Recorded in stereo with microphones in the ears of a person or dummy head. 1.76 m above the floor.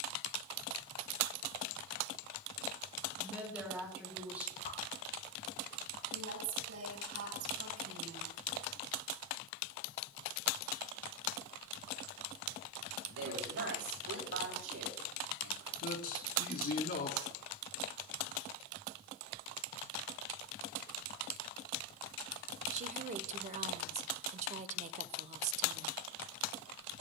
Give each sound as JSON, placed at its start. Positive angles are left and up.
{"t": 3.2, "sound": "a woman speaking", "side_deg": -10, "distance_m": 4.5}
{"t": 4.6, "sound": "a whoosh", "side_deg": 50, "distance_m": 4.5}
{"t": 6.1, "sound": "a woman speaking", "side_deg": -80, "distance_m": 8.0}
{"t": 13.1, "sound": "a man speaking", "side_deg": -75, "distance_m": 9.5}
{"t": 15.8, "sound": "a man speaking", "side_deg": 50, "distance_m": 2.5}
{"t": 22.7, "sound": "a woman speaking", "side_deg": -40, "distance_m": 0.9}